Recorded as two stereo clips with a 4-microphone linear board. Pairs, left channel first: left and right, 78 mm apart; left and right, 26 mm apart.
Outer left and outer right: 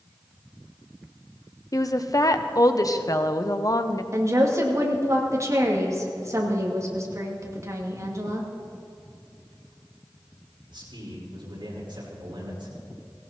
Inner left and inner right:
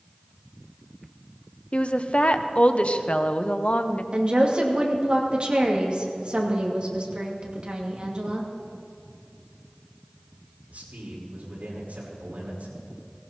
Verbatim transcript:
He was a fat, oldish fellow with a long neck. And Joseph wouldn't pluck the cherries, somebody was whispering to the tiny Angela. The speed was within acceptable limits.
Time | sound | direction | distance
1.7 | a woman speaking | 50° left (ahead or behind) | 1.0 m
4.1 | a woman speaking | 40° right (ahead or behind) | 2.5 m
10.7 | a man speaking | 70° right (ahead or behind) | 5.5 m